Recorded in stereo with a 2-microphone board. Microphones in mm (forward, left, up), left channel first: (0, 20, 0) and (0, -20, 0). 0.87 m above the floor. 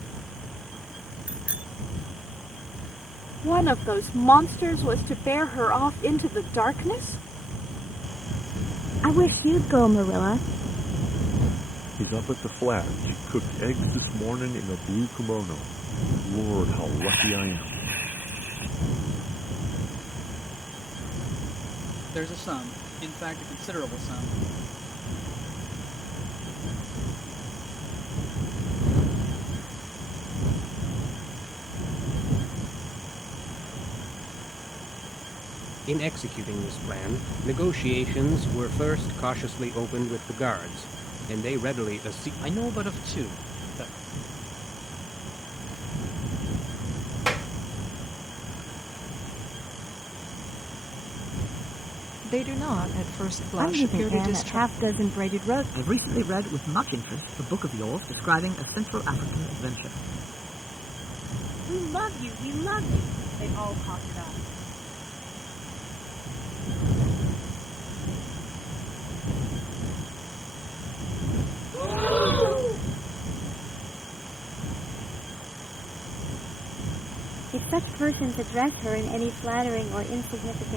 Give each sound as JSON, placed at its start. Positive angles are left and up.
{"t": 1.3, "sound": "a bicycle bell", "side_deg": -30}
{"t": 3.4, "sound": "a woman speaking", "side_deg": 75}
{"t": 9.0, "sound": "a woman speaking", "side_deg": 55}
{"t": 12.0, "sound": "a man speaking", "side_deg": 60}
{"t": 17.0, "sound": "laughter", "side_deg": -50}
{"t": 22.1, "sound": "a man speaking", "side_deg": 15}
{"t": 35.9, "sound": "a man speaking", "side_deg": 10}
{"t": 42.4, "sound": "a man speaking", "side_deg": 20}
{"t": 47.3, "sound": "a clap", "side_deg": 0}
{"t": 52.2, "sound": "a woman speaking", "side_deg": 20}
{"t": 53.6, "sound": "a woman speaking", "side_deg": -55}
{"t": 55.7, "sound": "a man speaking", "side_deg": -50}
{"t": 61.7, "sound": "a woman speaking", "side_deg": -45}
{"t": 71.7, "sound": "breathing", "side_deg": 35}
{"t": 77.5, "sound": "a woman speaking", "side_deg": -45}